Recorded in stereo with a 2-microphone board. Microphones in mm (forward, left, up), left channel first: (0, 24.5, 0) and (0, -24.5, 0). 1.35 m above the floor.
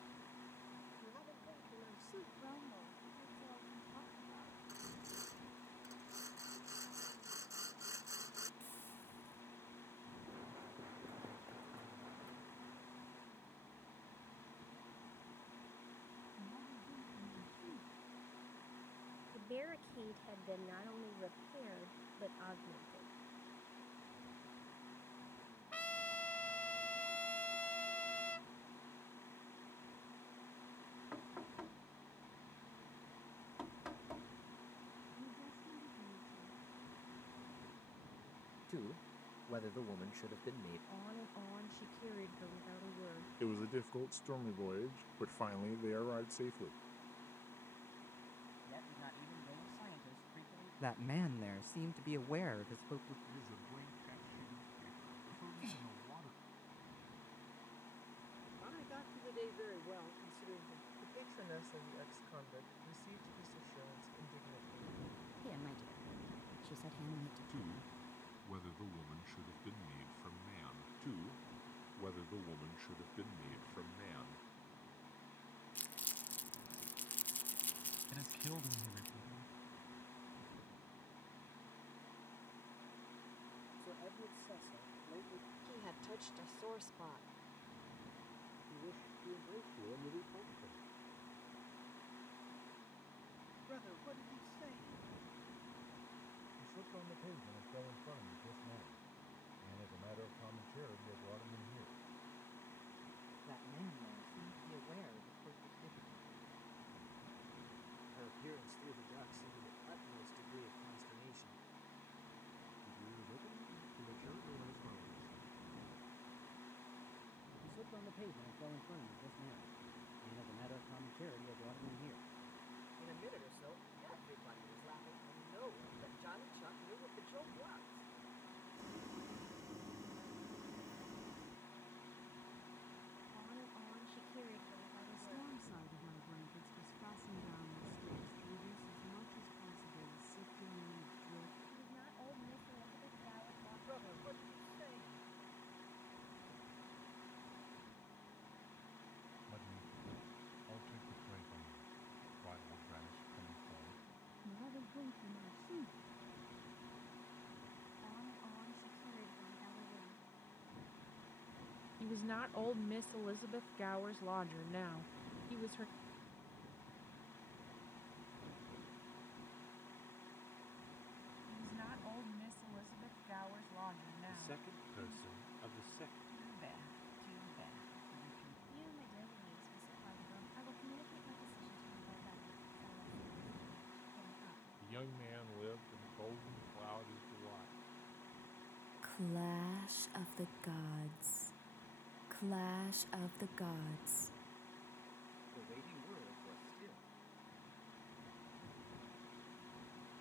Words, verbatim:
You haven't been to my soup, Romo. That's all we talk about. The barricade had been not only repaired, but augmented. Two, whether the woman should have been made. On and on she carried her without a word. It was a difficult, stormy voyage, but finally they arrived safely. Yet, not even those scientists frequently... That man there seemed to be aware of his hopeless... It is a blank caption floating in the water. I got through the day very well, considering the patroness of the ex-convict received his assurance indignantly. Here, my dear. She said handing it to Two, whether the woman should have been made from man. Two, whether the woman should have been made from man. It has killed him, he repeated. Sir Edward Cecil, lately... He had touched a sore spot. He wished to embrace you and you repulsed him. Brother, what did he say? He slipped on the pavement and fell in front of me just now. And as a matter of common charity, I brought him in here. That man there seemed to be aware of the purpose difficulty. Her appearance through the ducks seemed the utmost degree of consternation. His ear was open to the church over his clothes. He slipped on the pavement and fell in front of me just now. And as a matter of common charity, I brought him in here. In a minute or so, everybody was laughing and knowing that Johnny Chuck knew what the joke was. On and on she carried her by the storm side of my blankets was fastened down the stairs to reduce as much as possible the sifting leaves drift. It was not old Miss Elizabeth Dallas. Brother, what did you say? Let me, I'll take the tray from you. Why old Radish coming forward? You haven't come to my soup. On and on she carried her without a word. He was not old Miss Elizabeth Gower's lodger now. He was her... He was not old Miss Elizabeth Gower's lodger now. The second person of the second. Too bad. Too bad. You, my dear Louise, will supply the room. I will communicate my decision to you by that. The young man lived in a golden cloud of delight. Clash of the Gods. Clash of the Gods. The waiting world was still.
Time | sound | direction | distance
1.0 | a man speaking | 70° left (ahead or behind) | ?
2.4 | a woman speaking | 75° left (ahead or behind) | ?
4.7 | sawing | 75° right (ahead or behind) | ?
8.6 | a hiss | 45° left (ahead or behind) | ?
10.3 | running footsteps | 75° right (ahead or behind) | ?
16.4 | a man speaking | 35° left (ahead or behind) | ?
19.3 | a woman speaking | 45° right (ahead or behind) | ?
25.7 | a trumpet | 30° left (ahead or behind) | ?
31.1 | knocking | 10° right (ahead or behind) | ?
35.1 | a woman speaking | 60° right (ahead or behind) | ?
38.7 | a man speaking | 75° left (ahead or behind) | ?
40.9 | a woman speaking | 80° left | ?
43.4 | a man speaking | 50° left (ahead or behind) | ?
48.7 | a man speaking | 85° left | ?
50.8 | a man speaking | 40° left (ahead or behind) | ?
53.3 | a man speaking | 65° right (ahead or behind) | ?
55.3 | a sneeze | 20° left (ahead or behind) | ?
58.6 | a woman speaking | 5° left (ahead or behind) | ?
61.0 | a woman speaking | 90° right | ?
65.4 | a woman speaking | 5° left (ahead or behind) | ?
67.5 | a man speaking | centre (ahead or behind) | ?
71.0 | a man speaking | 20° left (ahead or behind) | ?
75.8 | crumpling | 35° left (ahead or behind) | ?
78.1 | a man speaking | 15° right (ahead or behind) | ?
83.8 | a man speaking | 45° left (ahead or behind) | ?
85.7 | a woman speaking | 15° right (ahead or behind) | ?
88.7 | a man speaking | 65° right (ahead or behind) | ?
93.7 | a man speaking | 15° left (ahead or behind) | ?
96.6 | a man speaking | 80° right | ?
103.5 | a man speaking | 35° right (ahead or behind) | ?
108.1 | a man speaking | 65° right (ahead or behind) | ?
112.8 | a man speaking | 75° right (ahead or behind) | ?
117.6 | a man speaking | 40° left (ahead or behind) | ?
123.0 | a man speaking | 35° right (ahead or behind) | ?
128.7 | boiling | 80° right | ?
133.3 | a woman speaking | 30° right (ahead or behind) | ?
135.1 | a woman speaking | 50° left (ahead or behind) | ?
141.7 | a woman speaking | 25° left (ahead or behind) | ?
143.9 | a man speaking | 30° right (ahead or behind) | ?
149.5 | a man speaking | 25° right (ahead or behind) | ?
154.4 | a man speaking | 75° right (ahead or behind) | ?
158.0 | a woman speaking | 55° left (ahead or behind) | ?
162.0 | a woman speaking | 30° left (ahead or behind) | ?
171.5 | a woman speaking | 40° right (ahead or behind) | ?
174.3 | a man speaking | 35° left (ahead or behind) | ?
176.3 | a woman speaking | 30° right (ahead or behind) | ?
178.7 | a woman speaking | 10° left (ahead or behind) | ?
180.6 | a woman speaking | 5° left (ahead or behind) | ?
184.8 | a man speaking | 30° left (ahead or behind) | ?
189.0 | a woman speaking | 45° right (ahead or behind) | ?
195.5 | a man speaking | 20° right (ahead or behind) | ?